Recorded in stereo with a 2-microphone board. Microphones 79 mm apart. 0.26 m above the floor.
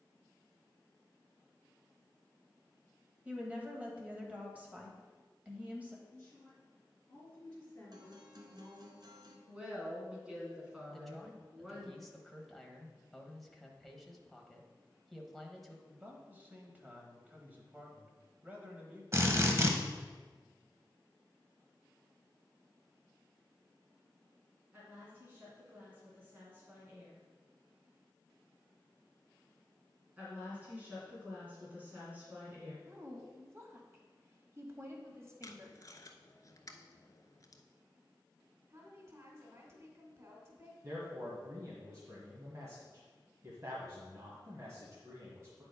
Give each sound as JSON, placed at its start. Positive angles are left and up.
{"t": 3.2, "sound": "a woman speaking", "side_deg": -20, "distance_m": 1.5}
{"t": 6.0, "sound": "a woman speaking", "side_deg": 5, "distance_m": 3.0}
{"t": 7.9, "sound": "a guitar", "side_deg": -65, "distance_m": 1.2}
{"t": 9.5, "sound": "a woman speaking", "side_deg": -10, "distance_m": 2.5}
{"t": 10.9, "sound": "a man speaking", "side_deg": 0, "distance_m": 1.1}
{"t": 15.9, "sound": "a man speaking", "side_deg": -20, "distance_m": 1.4}
{"t": 19.1, "sound": "a drill", "side_deg": -35, "distance_m": 0.9}
{"t": 24.7, "sound": "a woman speaking", "side_deg": -30, "distance_m": 2.5}
{"t": 30.2, "sound": "a woman speaking", "side_deg": -20, "distance_m": 2.5}
{"t": 32.9, "sound": "a woman speaking", "side_deg": -35, "distance_m": 1.5}
{"t": 35.4, "sound": "tape being pulled", "side_deg": 45, "distance_m": 0.7}
{"t": 38.7, "sound": "a woman speaking", "side_deg": -35, "distance_m": 2.0}
{"t": 40.8, "sound": "a man speaking", "side_deg": -40, "distance_m": 1.6}